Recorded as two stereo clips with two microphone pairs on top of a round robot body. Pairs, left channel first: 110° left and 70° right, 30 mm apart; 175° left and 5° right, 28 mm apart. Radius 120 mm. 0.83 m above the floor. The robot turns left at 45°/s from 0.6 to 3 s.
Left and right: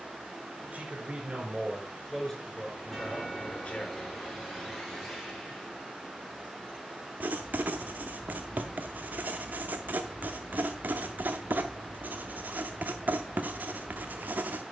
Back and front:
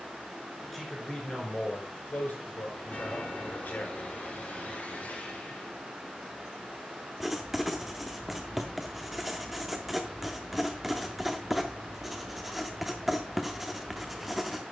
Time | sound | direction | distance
0.7 | a man speaking | 95° right | 5.5 m
2.9 | a chime | 155° right | 3.5 m
7.2 | writing | 95° right | 0.6 m